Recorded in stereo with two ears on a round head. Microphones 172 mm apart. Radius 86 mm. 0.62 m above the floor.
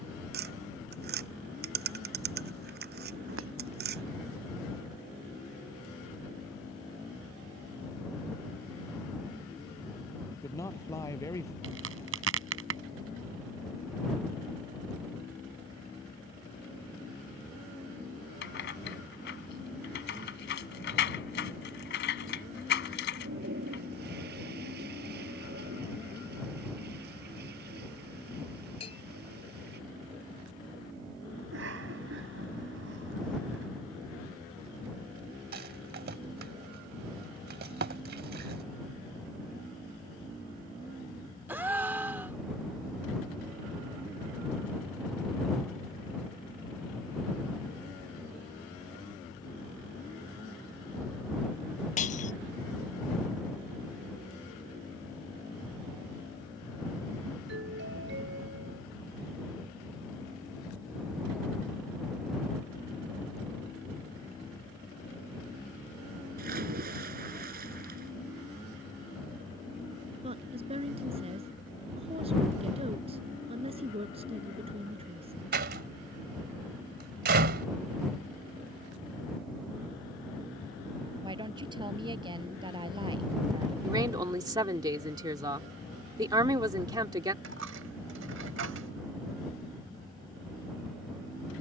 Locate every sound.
0.3 s tapping: 55° right (ahead or behind)
3.4 s breaking glass: 75° right (ahead or behind)
10.3 s a man speaking: 15° left (ahead or behind)
11.6 s a crack: 80° right
18.4 s keys jangling: 65° left (ahead or behind)
23.1 s a toilet flushing: 50° right (ahead or behind)
28.8 s a bell: 30° left (ahead or behind)
31.4 s a cough: 75° right (ahead or behind)
35.5 s a rattle: 50° right (ahead or behind)
41.5 s a gasp: 10° right (ahead or behind)
52.0 s breaking glass: 40° left (ahead or behind)
57.5 s a doorbell: 60° right (ahead or behind)
66.4 s a splash: 50° right (ahead or behind)
70.2 s a woman speaking: 30° right (ahead or behind)
75.5 s a door slam: 55° right (ahead or behind)
81.2 s a woman speaking: 25° right (ahead or behind)
83.8 s a woman speaking: 20° right (ahead or behind)
87.4 s a dropped coin: 70° right (ahead or behind)